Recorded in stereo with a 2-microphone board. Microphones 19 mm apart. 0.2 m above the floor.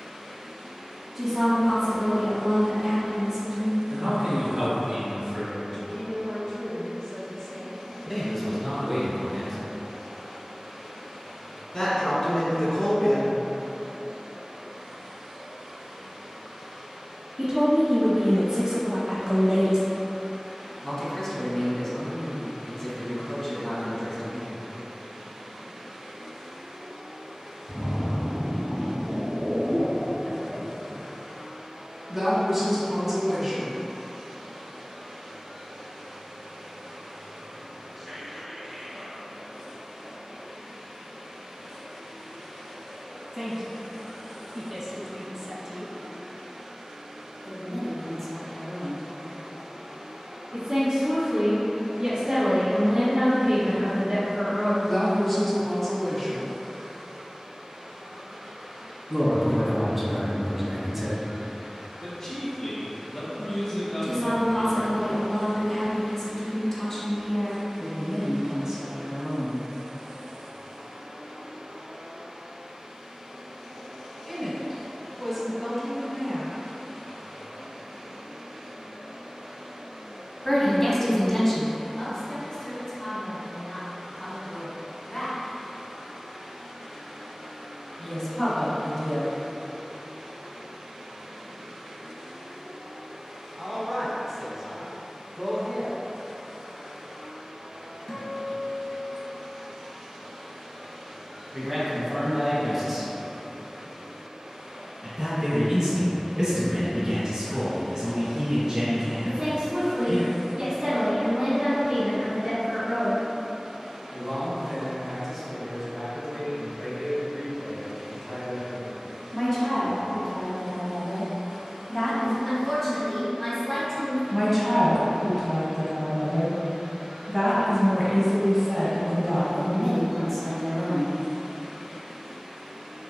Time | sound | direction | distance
1.1 | a woman speaking | 15° right (ahead or behind) | 1.4 m
3.9 | a man speaking | 40° right (ahead or behind) | 1.8 m
5.7 | a woman speaking | 40° left (ahead or behind) | 1.6 m
8.1 | a man speaking | 5° right (ahead or behind) | 1.2 m
11.7 | a man speaking | 50° left (ahead or behind) | 1.5 m
17.4 | a woman speaking | 45° right (ahead or behind) | 1.9 m
20.8 | a man speaking | 30° left (ahead or behind) | 1.4 m
27.7 | a splash | 30° left (ahead or behind) | 1.0 m
32.1 | a woman speaking | 20° right (ahead or behind) | 1.7 m
38.0 | whispering | 10° right (ahead or behind) | 1.0 m
43.3 | a woman speaking | 10° right (ahead or behind) | 2.0 m
47.4 | a woman speaking | 15° left (ahead or behind) | 1.1 m
50.5 | a woman speaking | 45° right (ahead or behind) | 1.6 m
54.8 | a woman speaking | 15° left (ahead or behind) | 1.7 m
59.1 | a man speaking | 10° right (ahead or behind) | 1.1 m
62.0 | a man speaking | 30° left (ahead or behind) | 1.4 m
64.0 | a woman speaking | 20° left (ahead or behind) | 1.2 m
67.8 | a woman speaking | 30° right (ahead or behind) | 1.5 m
74.3 | a woman speaking | 10° right (ahead or behind) | 1.1 m
80.5 | a woman speaking | 20° left (ahead or behind) | 1.0 m
82.0 | a woman speaking | 35° left (ahead or behind) | 1.3 m
88.0 | a woman speaking | 30° left (ahead or behind) | 1.2 m
93.6 | a man speaking | 10° right (ahead or behind) | 1.0 m
98.1 | a guitar | 35° left (ahead or behind) | 1.6 m
101.5 | a man speaking | 20° right (ahead or behind) | 1.1 m
105.0 | a man speaking | 40° right (ahead or behind) | 1.6 m
109.2 | a woman speaking | 55° right (ahead or behind) | 1.6 m
114.1 | a man speaking | 20° right (ahead or behind) | 1.4 m
119.3 | a woman speaking | 30° left (ahead or behind) | 1.8 m
122.5 | a woman speaking | 5° left (ahead or behind) | 1.4 m
124.3 | a woman speaking | 15° right (ahead or behind) | 1.3 m
129.5 | a woman speaking | centre (ahead or behind) | 1.0 m